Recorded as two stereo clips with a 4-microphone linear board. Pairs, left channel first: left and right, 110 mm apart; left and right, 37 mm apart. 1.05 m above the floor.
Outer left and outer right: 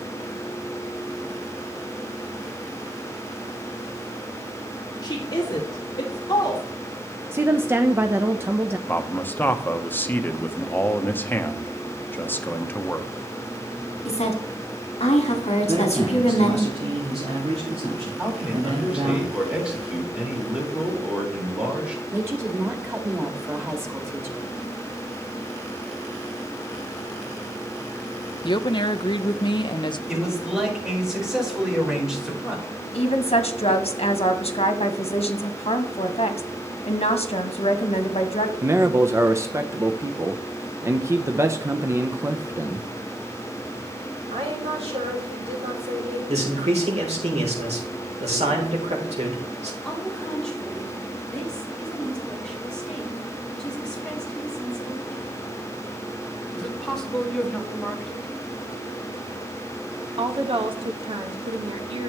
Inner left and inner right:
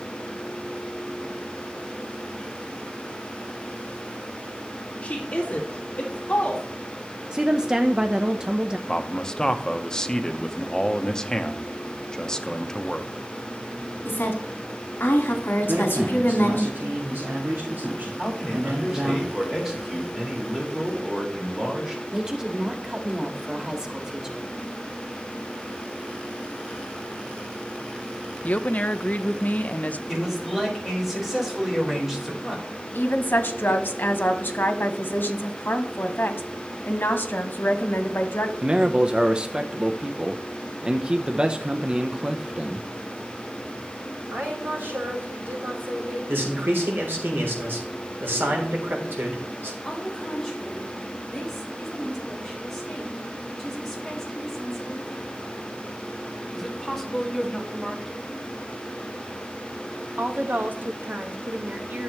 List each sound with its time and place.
5.0 s a woman speaking: 40° left (ahead or behind), 2 m
7.3 s a woman speaking: 20° right (ahead or behind), 0.6 m
8.9 s a man speaking: 20° left (ahead or behind), 0.8 m
14.1 s a woman speaking: 75° left (ahead or behind), 2.0 m
15.6 s a man speaking: 65° right (ahead or behind), 3.5 m
18.2 s a man speaking: 10° right (ahead or behind), 4.5 m
22.1 s a woman speaking: 20° right (ahead or behind), 1.8 m
28.4 s a woman speaking: 45° left (ahead or behind), 0.6 m
30.1 s a man speaking: 5° right (ahead or behind), 4.5 m
32.9 s a woman speaking: 70° left (ahead or behind), 1.5 m
38.6 s a man speaking: 25° right (ahead or behind), 0.6 m
44.3 s a woman speaking: 65° right (ahead or behind), 6 m
46.3 s a man speaking: 80° right, 3.5 m
49.9 s a woman speaking: 10° left (ahead or behind), 5.5 m
56.5 s a woman speaking: 5° left (ahead or behind), 2 m
60.2 s a woman speaking: 55° right (ahead or behind), 1.4 m